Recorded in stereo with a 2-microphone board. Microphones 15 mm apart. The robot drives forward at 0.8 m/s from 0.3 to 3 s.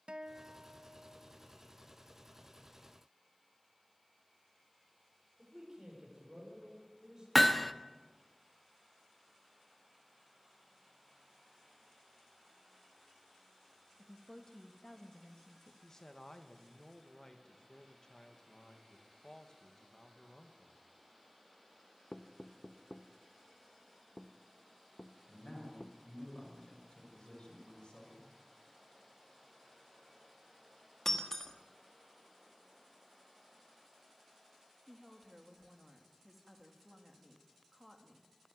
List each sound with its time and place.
0.1 s a guitar: 65° right (ahead or behind), 0.8 m; by 1.5 s 40° right (ahead or behind), 1.2 m
5.4 s a man speaking: 30° right (ahead or behind), 5 m
7.3 s hammering: 10° left (ahead or behind), 0.8 m
14.0 s a woman speaking: 35° left (ahead or behind), 1.3 m
15.8 s a man speaking: 35° left (ahead or behind), 1.8 m
22.1 s knocking: 35° left (ahead or behind), 0.8 m
25.3 s a man speaking: 80° left, 6 m
31.1 s breaking glass: 30° left (ahead or behind), 1.4 m
34.9 s a woman speaking: centre (ahead or behind), 2.5 m